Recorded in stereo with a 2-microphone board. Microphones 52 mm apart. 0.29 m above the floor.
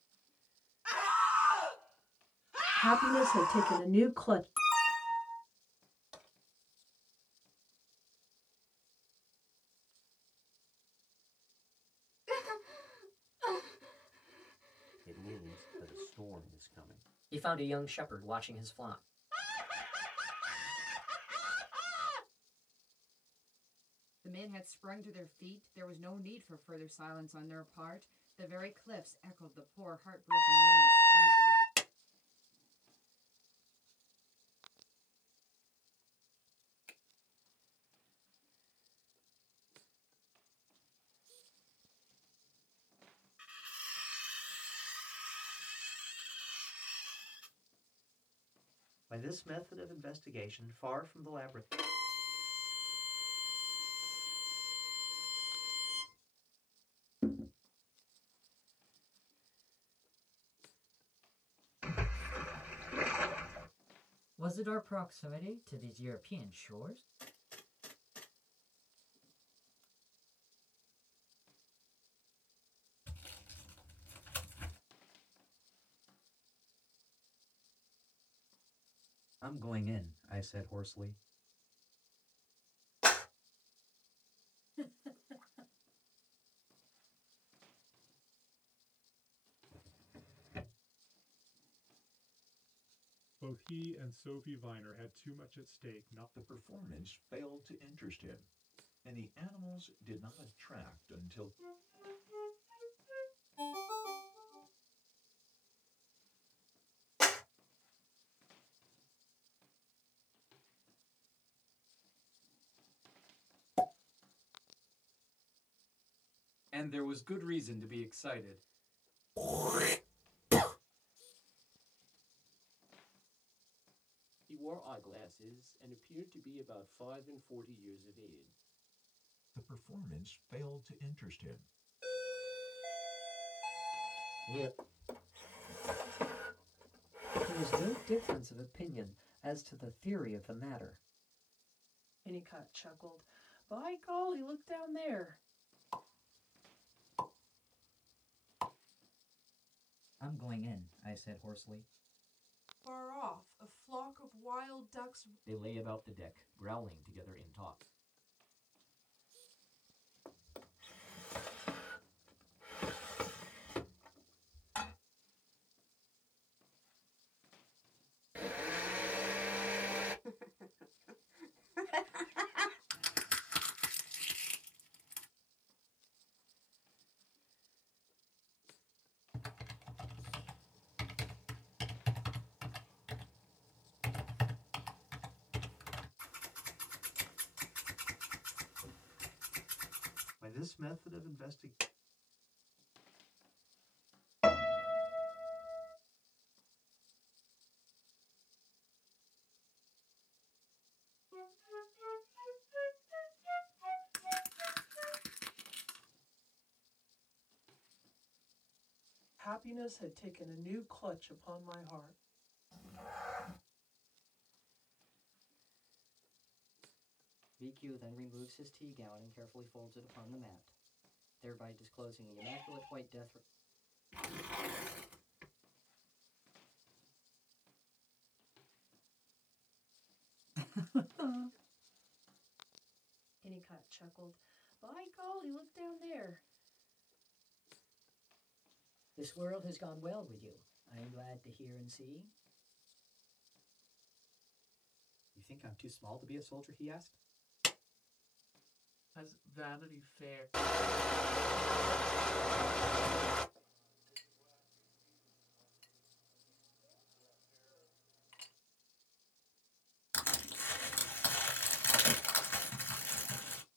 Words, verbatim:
Happiness had taken a new clutch. It means that a storm is coming. He found a young shepherd watching his flock. The men had sprung to their feet. There was no need for further silence on their part. The very cliffs echoed the poor, heartbroken woman's scream. By this method of investigation, far from the labyrinth, was it our proximity to these European shores? I'm going in, I said hoarsely. Both he and Sophie Viner had too much at stake. Not the performance failed to interest him, and the animals did not attract until... And there was good reason to be excited. He wore eyeglasses and appeared to be about five and forty years of age. The performance failed to interest him. Yep. There was no difference of opinion as to the theory of the matter. Kennicott chuckled. By golly, look down there. I'm going in, I said hoarsely. Far off, a flock of wild ducks... They lay about the deck, growling together in talk. By this method of investigation... Happiness had taken a new clutch upon my heart. V Q then removes his tea gown and carefully folds it upon the mat, thereby disclosing the immaculate white death... Kennicott chuckled. By golly, look down there. This world has gone well with you. I am glad to hear and see. You think I'm too small to be a soldier, he asked. As Vanity Fair.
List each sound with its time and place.
0.8 s a scream: 25° right (ahead or behind), 1.0 m; by 3.8 s 15° right (ahead or behind), 1.9 m
2.8 s a woman speaking: 5° right (ahead or behind), 1.5 m
4.6 s an alarm: 5° left (ahead or behind), 0.8 m
6.1 s tapping: 10° right (ahead or behind), 2.0 m
12.3 s a gasp: 15° right (ahead or behind), 1.5 m
15.1 s a man speaking: 40° right (ahead or behind), 1.1 m
17.3 s a man speaking: 5° right (ahead or behind), 1.8 m
19.3 s laughter: 15° right (ahead or behind), 1.6 m
24.2 s a woman speaking: 25° right (ahead or behind), 1.4 m
30.3 s a trumpet: 50° left (ahead or behind), 0.6 m
31.8 s a clap: 5° left (ahead or behind), 0.8 m
36.9 s a finger snap: 35° right (ahead or behind), 1.1 m
43.4 s cutlery clinking: 20° right (ahead or behind), 0.5 m
49.1 s a man speaking: 20° right (ahead or behind), 0.9 m
51.7 s a violin: 20° right (ahead or behind), 1.6 m
57.2 s a thud: 25° right (ahead or behind), 0.5 m
61.8 s a splash: 30° right (ahead or behind), 1.8 m
64.4 s a man speaking: centre (ahead or behind), 1.6 m
67.2 s a gunshot: 25° left (ahead or behind), 1.1 m
73.1 s sawing: 40° left (ahead or behind), 1.3 m
79.4 s a man speaking: centre (ahead or behind), 2 m
83.0 s a clap: 20° left (ahead or behind), 1.1 m
84.8 s a giggle: 10° right (ahead or behind), 1.8 m
89.7 s a drawer: 60° right (ahead or behind), 1.4 m
93.4 s a man speaking: 10° right (ahead or behind), 1.4 m
96.3 s a man speaking: 10° right (ahead or behind), 0.9 m
101.6 s a flute: 30° right (ahead or behind), 1.1 m
103.6 s a ringtone: 40° right (ahead or behind), 1.1 m
107.2 s a clap: 10° left (ahead or behind), 1.5 m
113.8 s a pop: 15° right (ahead or behind), 1.0 m
116.7 s a man speaking: 15° right (ahead or behind), 1.3 m
119.4 s throat clearing: 45° right (ahead or behind), 1.3 m
124.5 s a woman speaking: 5° right (ahead or behind), 1.1 m
129.6 s a man speaking: centre (ahead or behind), 1.2 m
132.0 s a doorbell: 20° right (ahead or behind), 1.4 m
134.8 s a drawer: 45° right (ahead or behind), 1.4 m
137.5 s a man speaking: 15° left (ahead or behind), 1.6 m
142.2 s a woman speaking: 25° right (ahead or behind), 1.4 m
145.9 s a pop: 10° right (ahead or behind), 1.9 m
150.2 s a man speaking: 30° left (ahead or behind), 1.0 m
152.8 s a woman speaking: 10° right (ahead or behind), 2 m
155.5 s a man speaking: 15° right (ahead or behind), 2 m
160.2 s a drawer: 25° left (ahead or behind), 0.6 m
164.8 s dishes clattering: 35° left (ahead or behind), 1.2 m
168.3 s a blender: 30° right (ahead or behind), 1.0 m
170.2 s laughter: 15° right (ahead or behind), 1.4 m
172.9 s a crack: 20° left (ahead or behind), 1.1 m
179.3 s typing on a keyboard: 5° right (ahead or behind), 1.0 m
186.2 s scissors: 20° right (ahead or behind), 1.8 m
190.4 s a man speaking: 5° right (ahead or behind), 2.0 m
191.8 s a clap: 25° right (ahead or behind), 0.7 m
194.4 s a piano: 15° left (ahead or behind), 0.6 m
201.3 s a flute: 5° right (ahead or behind), 1.1 m
204.1 s a crack: 15° left (ahead or behind), 0.6 m
209.4 s a woman speaking: 5° right (ahead or behind), 2 m
212.7 s a cat meowing: centre (ahead or behind), 0.7 m
217.6 s a man speaking: 10° left (ahead or behind), 1.3 m
222.4 s a squeak: 50° right (ahead or behind), 1.3 m
224.1 s tearing paper: 30° right (ahead or behind), 1.4 m
230.6 s a giggle: 80° right, 0.7 m
233.4 s a woman speaking: 15° right (ahead or behind), 1.0 m
239.2 s a man speaking: 15° right (ahead or behind), 0.9 m
245.3 s a man speaking: 5° right (ahead or behind), 1.9 m
247.6 s a clap: 5° right (ahead or behind), 1.3 m
249.2 s a woman speaking: 20° left (ahead or behind), 1.5 m
250.5 s crushing: 15° left (ahead or behind), 0.6 m
253.6 s a clink: 55° right (ahead or behind), 1.6 m
260.1 s crushing: 45° left (ahead or behind), 1.4 m